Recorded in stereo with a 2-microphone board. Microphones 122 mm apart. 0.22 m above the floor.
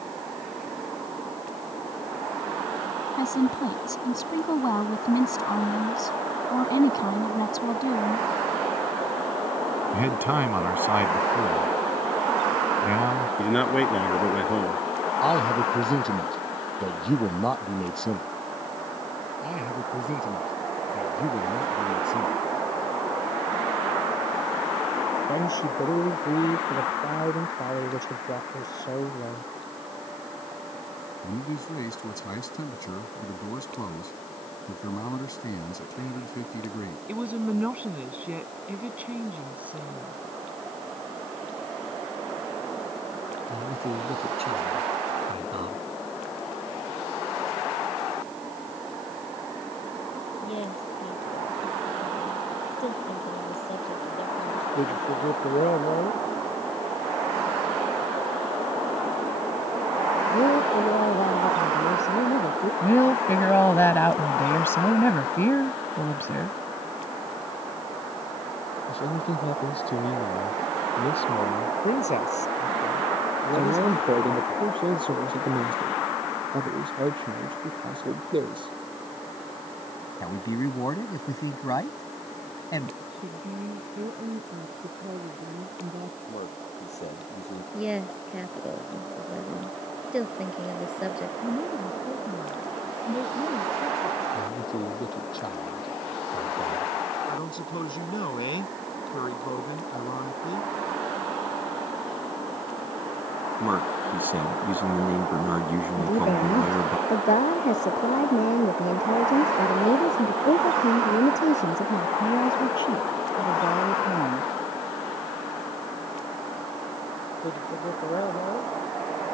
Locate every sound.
3.2 s a woman speaking: 30° left (ahead or behind)
9.9 s a man speaking: 15° right (ahead or behind)
13.4 s a man speaking: 5° left (ahead or behind)
15.2 s a man speaking: 5° left (ahead or behind)
19.4 s a man speaking: 5° right (ahead or behind)
25.3 s a man speaking: 35° left (ahead or behind)
31.2 s a man speaking: 30° left (ahead or behind)
37.1 s a woman speaking: 15° right (ahead or behind)
43.5 s a man speaking: 55° right (ahead or behind)
50.4 s a woman speaking: 55° left (ahead or behind)
54.8 s a man speaking: 80° left
60.3 s a woman speaking: 75° left (ahead or behind)
62.8 s a woman speaking: 20° left (ahead or behind)
68.9 s a man speaking: 55° left (ahead or behind)
71.8 s a man speaking: 70° left (ahead or behind)
73.5 s a man speaking: 40° right (ahead or behind)
80.2 s a man speaking: 30° left (ahead or behind)
83.0 s a woman speaking: 60° right (ahead or behind)
86.3 s a man speaking: 65° left (ahead or behind)
87.7 s a woman speaking: 10° right (ahead or behind)
91.4 s a woman speaking: 20° right (ahead or behind)
94.3 s a man speaking: 35° left (ahead or behind)
97.3 s a man speaking: 40° left (ahead or behind)
103.6 s a man speaking: 15° right (ahead or behind)
106.0 s a woman speaking: 80° left
112.2 s a woman speaking: 35° left (ahead or behind)
117.4 s a man speaking: 40° left (ahead or behind)